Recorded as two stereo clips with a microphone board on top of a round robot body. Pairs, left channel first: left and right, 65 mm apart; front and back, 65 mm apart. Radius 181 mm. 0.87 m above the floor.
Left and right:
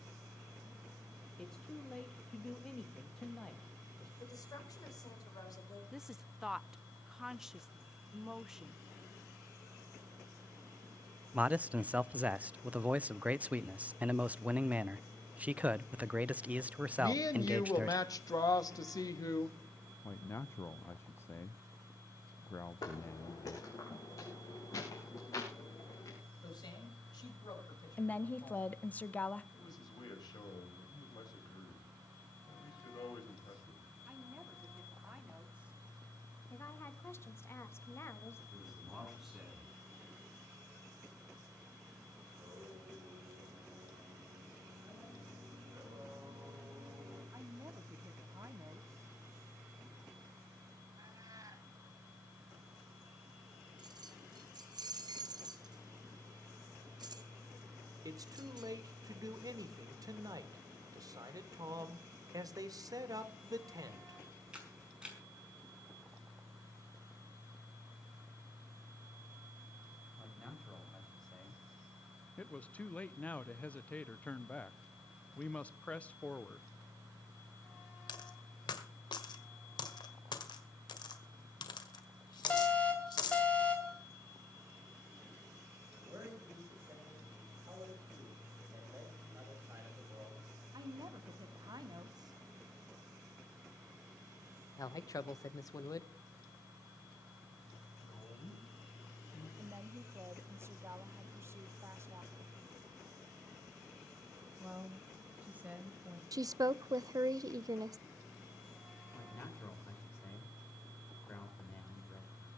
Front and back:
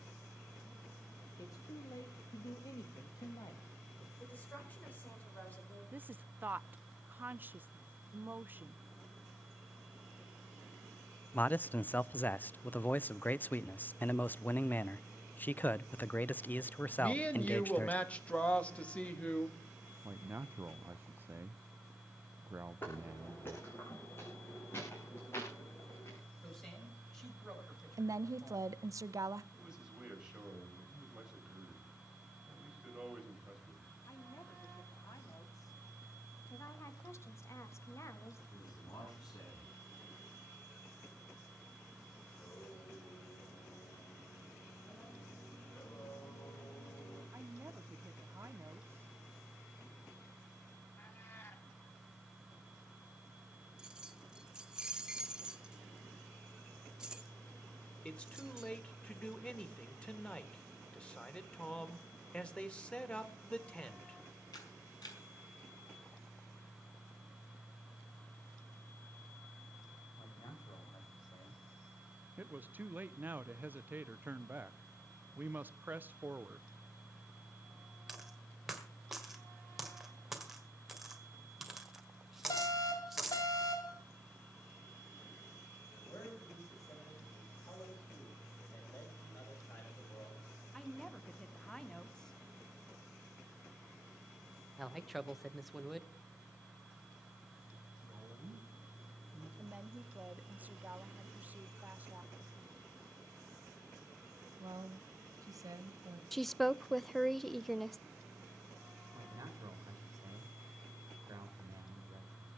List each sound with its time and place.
1.4 s a man speaking: 10° left, 1.8 m
4.2 s a woman speaking: 65° left, 5 m
5.9 s a woman speaking: 165° right, 0.5 m
11.3 s a man speaking: 40° right, 0.5 m
17.0 s a woman speaking: 70° left, 2.0 m
20.0 s a man speaking: 130° left, 0.6 m
22.8 s footsteps: 60° left, 4.5 m; by 26.2 s 50° left, 6.5 m
26.4 s a man speaking: 80° left, 7.5 m
28.0 s a woman speaking: 155° left, 0.8 m
29.5 s a man speaking: 100° left, 5.5 m
34.1 s a woman speaking: 20° right, 3 m
36.5 s a woman speaking: 40° left, 2 m
38.5 s a man speaking: 5° right, 10 m
42.3 s singing: 50° right, 6 m
47.3 s a woman speaking: 130° right, 1.1 m
51.0 s a cat meowing: 55° right, 3 m
53.8 s keys jangling: 100° right, 1.1 m
58.0 s a man speaking: 75° right, 2 m
64.5 s a camera shutter: 15° right, 5 m
70.2 s a man speaking: 5° left, 5 m
72.4 s a man speaking: 145° left, 0.7 m
78.1 s a dropped coin: 95° left, 1.7 m
82.5 s an alarm: 20° left, 4 m
85.9 s a man speaking: 35° right, 5 m
90.7 s a woman speaking: 80° right, 1.4 m
94.8 s a man speaking: 90° left, 1.2 m
98.0 s a woman speaking: 90° left, 8 m
99.6 s a woman speaking: 125° right, 1.2 m
104.6 s a woman speaking: 155° right, 1.3 m
106.3 s a woman speaking: 90° right, 0.5 m
109.1 s a man speaking: 140° left, 4 m